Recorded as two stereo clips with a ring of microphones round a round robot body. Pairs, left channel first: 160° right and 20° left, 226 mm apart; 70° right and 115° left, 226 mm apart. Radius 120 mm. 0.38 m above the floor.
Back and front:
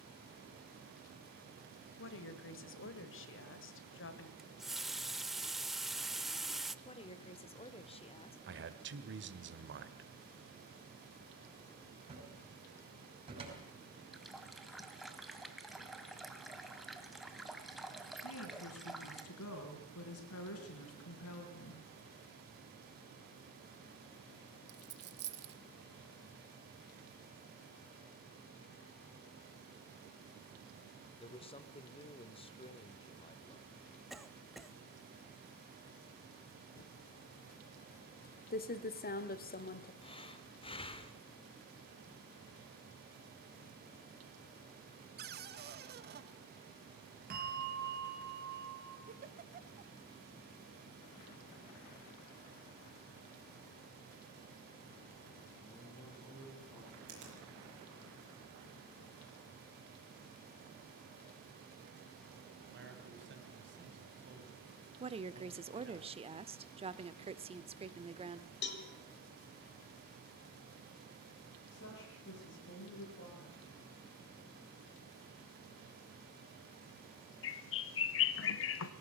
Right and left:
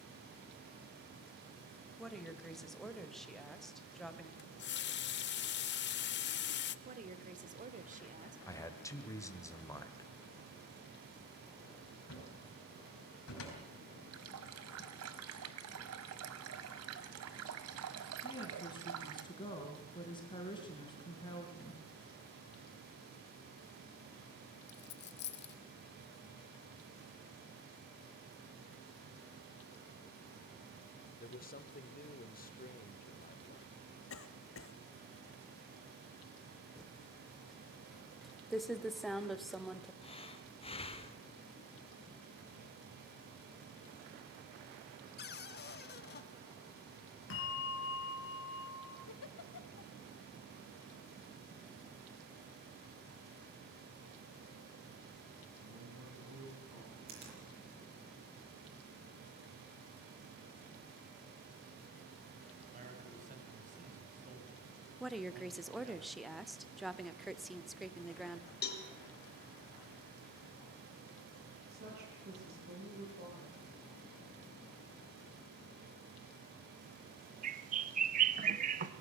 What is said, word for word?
What are your Grace's orders? She asked, dropping. What are your Grace's orders? She asked. I had two reasons in mind. I have proceedings to go, but his parishioners compelled me. There was something new and strange in my life. This is the sound of someone to What are your Grace's orders? She asked, dropping a curtsy and scraping the ground. Such was his daily reform.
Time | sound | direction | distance
2.0 | a woman speaking | 155° right | 1.8 m
4.4 | a running tap | 65° right | 0.6 m
6.8 | a woman speaking | 150° left | 1.6 m
8.5 | a man speaking | 5° left | 1.4 m
12.1 | a cupboard door | 45° right | 6 m
14.1 | a running tap | 110° left | 1.6 m
18.2 | a woman speaking | 140° right | 4.5 m
24.7 | a dropped coin | 25° right | 1.0 m
31.2 | a man speaking | 100° right | 1.3 m
34.1 | a cough | 65° right | 1.7 m
36.8 | typing on a keyboard | 155° right | 1.3 m
40.0 | breathing | 110° right | 1.4 m
45.2 | a cupboard door | 25° right | 1.1 m
47.3 | a bell | 30° right | 3.5 m
49.1 | a giggle | 35° right | 0.7 m
55.6 | a man speaking | 120° left | 5 m
57.1 | a finger snap | 65° left | 9.5 m
62.6 | a man speaking | 55° left | 3.5 m
65.0 | a woman speaking | 20° left | 0.9 m
68.6 | a cowbell | 115° right | 2.0 m
71.7 | a woman speaking | 160° left | 8.5 m
77.4 | a bird | 170° left | 0.9 m